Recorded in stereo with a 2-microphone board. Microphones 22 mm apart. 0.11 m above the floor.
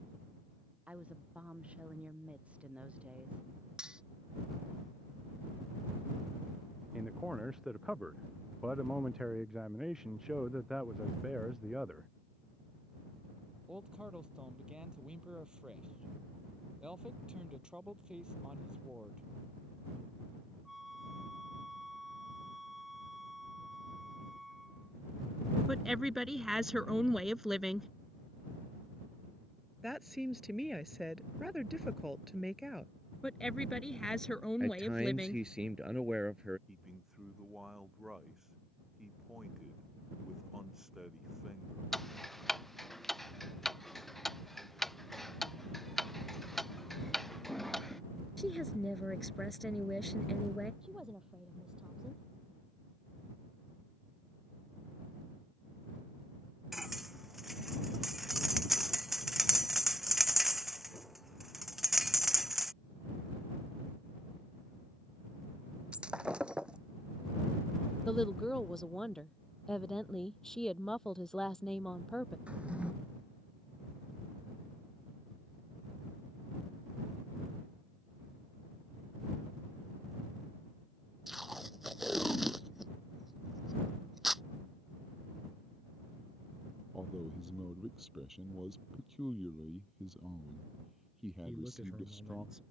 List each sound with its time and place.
0.9 s a woman speaking: 75° right (ahead or behind); by 3.5 s 85° right
3.8 s cutlery clinking: 40° right (ahead or behind)
6.9 s a man speaking: 20° right (ahead or behind)
13.7 s a man speaking: 45° right (ahead or behind)
20.6 s a flute: 5° right (ahead or behind)
25.7 s a woman speaking: 15° right (ahead or behind)
29.8 s a woman speaking: 10° right (ahead or behind)
33.2 s a woman speaking: 30° left (ahead or behind)
34.6 s a man speaking: 40° right (ahead or behind)
36.7 s a man speaking: 20° right (ahead or behind)
41.9 s ticking: 10° left (ahead or behind)
48.4 s a woman speaking: 5° left (ahead or behind)
50.8 s a woman speaking: 35° right (ahead or behind)
56.7 s cutlery clinking: 10° right (ahead or behind)
65.9 s breaking glass: 50° right (ahead or behind)
68.0 s a woman speaking: 25° left (ahead or behind)
72.5 s a drawer: 75° right (ahead or behind)
81.3 s tape being pulled: 10° right (ahead or behind)
86.9 s a man speaking: 15° right (ahead or behind)
91.5 s a man speaking: 25° right (ahead or behind)